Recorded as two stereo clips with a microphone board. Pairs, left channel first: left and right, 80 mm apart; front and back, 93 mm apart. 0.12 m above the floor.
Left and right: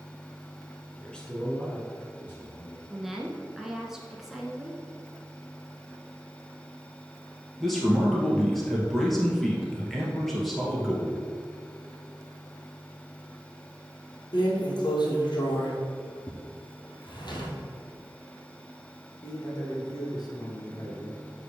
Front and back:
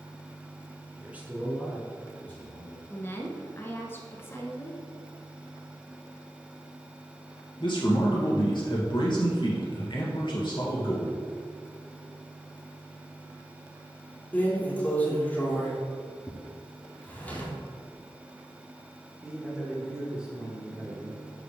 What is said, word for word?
You're still alive at this moment. And then? I asked excitedly. This remarkable beast had brazen feet and antlers of solid gold. Then he closed the drawer. You never did this one.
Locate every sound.
1.0 s a man speaking: 160° left, 1.4 m; by 2.8 s 40° left, 1.8 m
2.9 s a woman speaking: 15° right, 1.2 m
7.6 s a man speaking: straight ahead, 2 m
14.3 s a drawer: 75° left, 1.6 m
19.2 s a man speaking: 100° left, 1.9 m